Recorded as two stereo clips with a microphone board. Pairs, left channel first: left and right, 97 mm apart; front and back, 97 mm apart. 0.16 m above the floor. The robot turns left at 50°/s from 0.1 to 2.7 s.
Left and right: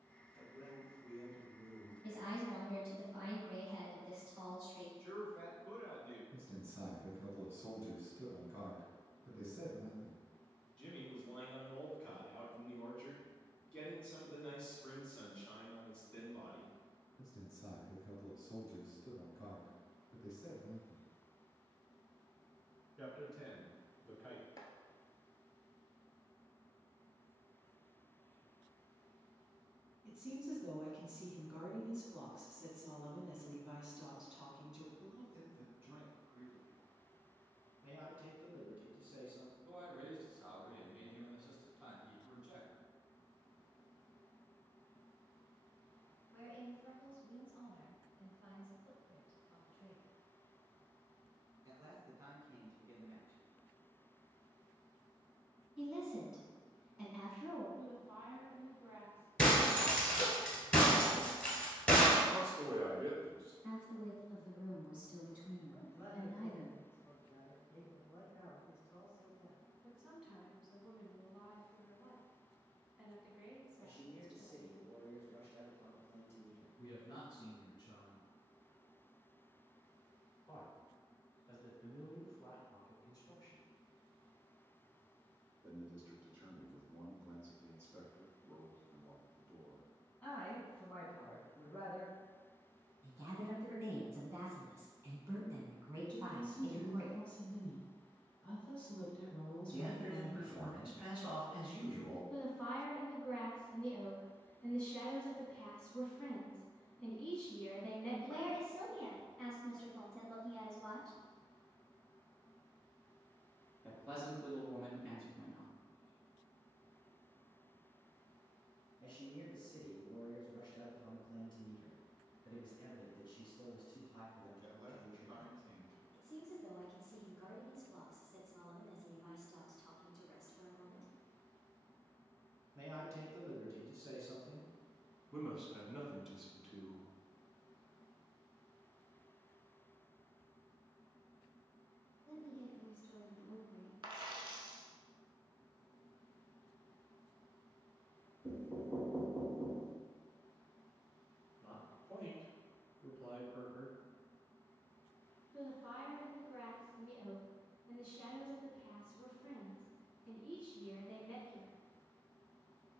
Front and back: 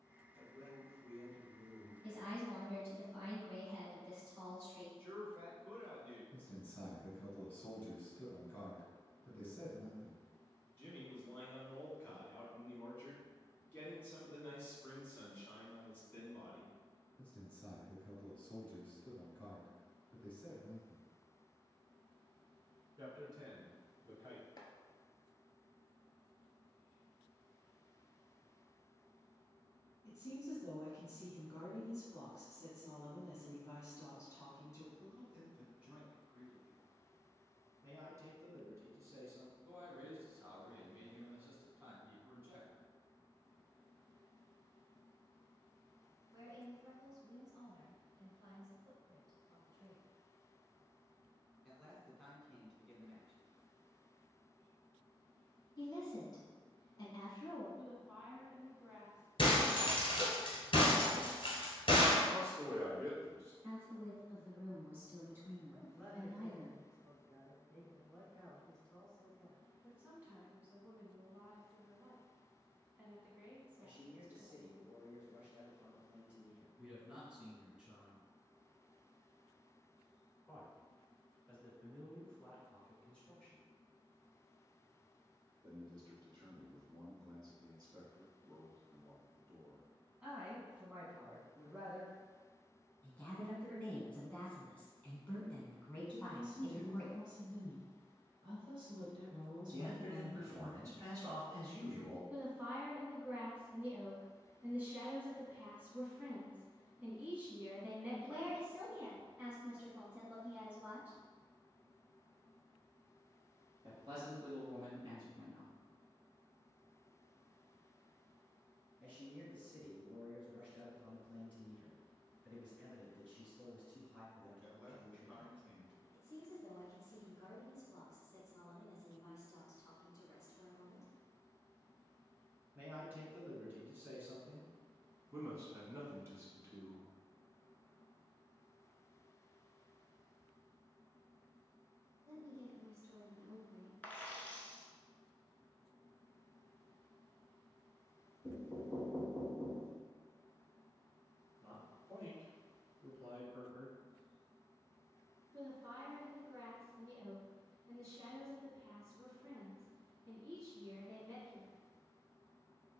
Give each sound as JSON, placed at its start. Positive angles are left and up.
{"t": 0.3, "sound": "a man speaking", "azimuth_deg": -10, "distance_m": 1.8}
{"t": 2.0, "sound": "a woman speaking", "azimuth_deg": -115, "distance_m": 1.8}
{"t": 5.0, "sound": "a man speaking", "azimuth_deg": 135, "distance_m": 1.6}
{"t": 6.3, "sound": "a man speaking", "azimuth_deg": -50, "distance_m": 1.4}
{"t": 10.8, "sound": "a man speaking", "azimuth_deg": 30, "distance_m": 1.2}
{"t": 17.2, "sound": "a man speaking", "azimuth_deg": 70, "distance_m": 1.7}
{"t": 23.0, "sound": "a man speaking", "azimuth_deg": 175, "distance_m": 1.6}
{"t": 24.6, "sound": "chopping", "azimuth_deg": 40, "distance_m": 0.6}
{"t": 30.1, "sound": "a woman speaking", "azimuth_deg": -10, "distance_m": 1.3}
{"t": 35.0, "sound": "a man speaking", "azimuth_deg": -125, "distance_m": 1.2}
{"t": 37.8, "sound": "a man speaking", "azimuth_deg": -150, "distance_m": 1.4}
{"t": 39.6, "sound": "a man speaking", "azimuth_deg": -155, "distance_m": 1.1}
{"t": 46.3, "sound": "a woman speaking", "azimuth_deg": 155, "distance_m": 1.6}
{"t": 51.6, "sound": "a man speaking", "azimuth_deg": -85, "distance_m": 1.3}
{"t": 55.8, "sound": "a woman speaking", "azimuth_deg": -10, "distance_m": 1.3}
{"t": 57.8, "sound": "a woman speaking", "azimuth_deg": -120, "distance_m": 1.0}
{"t": 59.4, "sound": "breaking glass", "azimuth_deg": 15, "distance_m": 1.4}
{"t": 62.3, "sound": "a man speaking", "azimuth_deg": -130, "distance_m": 1.8}
{"t": 63.6, "sound": "a woman speaking", "azimuth_deg": -150, "distance_m": 1.8}
{"t": 65.7, "sound": "a man speaking", "azimuth_deg": 75, "distance_m": 1.3}
{"t": 69.8, "sound": "a woman speaking", "azimuth_deg": -155, "distance_m": 1.0}
{"t": 73.8, "sound": "a man speaking", "azimuth_deg": 115, "distance_m": 1.3}
{"t": 76.8, "sound": "a man speaking", "azimuth_deg": 100, "distance_m": 2.0}
{"t": 80.5, "sound": "a man speaking", "azimuth_deg": 75, "distance_m": 1.5}
{"t": 85.6, "sound": "a man speaking", "azimuth_deg": -150, "distance_m": 1.7}
{"t": 90.2, "sound": "a man speaking", "azimuth_deg": 125, "distance_m": 1.1}
{"t": 93.0, "sound": "a woman speaking", "azimuth_deg": -60, "distance_m": 1.4}
{"t": 96.1, "sound": "a woman speaking", "azimuth_deg": 175, "distance_m": 1.8}
{"t": 99.7, "sound": "a man speaking", "azimuth_deg": -170, "distance_m": 1.7}
{"t": 102.3, "sound": "a woman speaking", "azimuth_deg": 150, "distance_m": 1.2}
{"t": 108.2, "sound": "a woman speaking", "azimuth_deg": 160, "distance_m": 1.4}
{"t": 113.8, "sound": "a man speaking", "azimuth_deg": -165, "distance_m": 1.9}
{"t": 119.0, "sound": "a man speaking", "azimuth_deg": 85, "distance_m": 1.8}
{"t": 124.6, "sound": "a man speaking", "azimuth_deg": -105, "distance_m": 1.7}
{"t": 126.1, "sound": "a woman speaking", "azimuth_deg": 5, "distance_m": 1.3}
{"t": 132.8, "sound": "a man speaking", "azimuth_deg": -120, "distance_m": 1.4}
{"t": 135.3, "sound": "a man speaking", "azimuth_deg": -170, "distance_m": 1.2}
{"t": 142.3, "sound": "a woman speaking", "azimuth_deg": 140, "distance_m": 1.2}
{"t": 144.0, "sound": "a dropped coin", "azimuth_deg": -70, "distance_m": 0.6}
{"t": 148.4, "sound": "knocking", "azimuth_deg": -135, "distance_m": 0.7}
{"t": 151.6, "sound": "a man speaking", "azimuth_deg": 180, "distance_m": 1.7}
{"t": 155.5, "sound": "a woman speaking", "azimuth_deg": -155, "distance_m": 2.0}